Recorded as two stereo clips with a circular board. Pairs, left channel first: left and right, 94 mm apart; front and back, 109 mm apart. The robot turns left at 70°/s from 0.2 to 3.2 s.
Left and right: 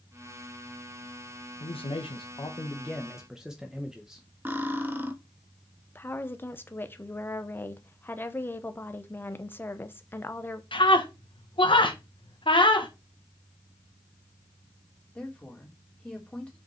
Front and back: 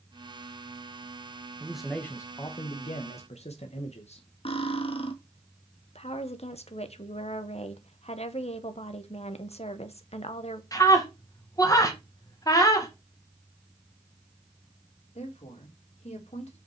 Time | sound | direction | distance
1.6 | a man speaking | 105° left | 0.9 m
4.5 | cutlery clinking | 25° right | 1.2 m
6.0 | a woman speaking | 20° left | 1.0 m
10.7 | a scream | 60° left | 1.6 m
15.2 | a woman speaking | 10° left | 3 m